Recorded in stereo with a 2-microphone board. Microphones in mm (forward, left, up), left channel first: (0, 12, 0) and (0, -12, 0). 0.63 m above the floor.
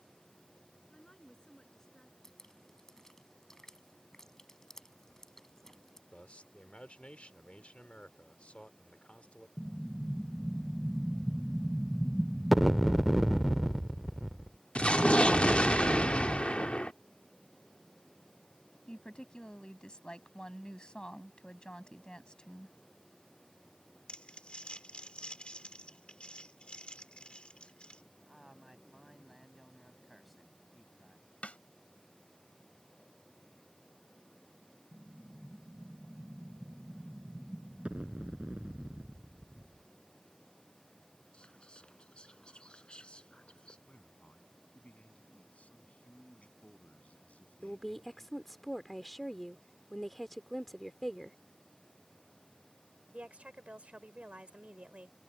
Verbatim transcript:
My mind was somewhat distracted. Thus, the imagination of ancient America sought in the constellation. He particularly disliked one new song to a jaunty dance tune. Ah, my fine landowner of Curson, he cried. It will be excellent sport, I assure you, when they catch a glimpse of your figure. The Exchequer bills shall be realized immediately.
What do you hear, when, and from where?
0.9 s a woman speaking: 30° left (ahead or behind)
2.2 s dripping: 20° left (ahead or behind)
6.1 s a man speaking: 60° left (ahead or behind)
9.6 s an explosion: 5° right (ahead or behind)
14.8 s an explosion: 60° left (ahead or behind)
18.9 s a woman speaking: 40° left (ahead or behind)
24.1 s crumpling: 50° left (ahead or behind)
28.3 s a man speaking: 5° right (ahead or behind)
31.4 s a snare drum: 70° left (ahead or behind)
34.9 s an explosion: 65° right (ahead or behind)
41.3 s whispering: 45° left (ahead or behind)
43.9 s a man speaking: 80° left
47.6 s a woman speaking: 10° left (ahead or behind)
53.1 s a woman speaking: 75° right (ahead or behind)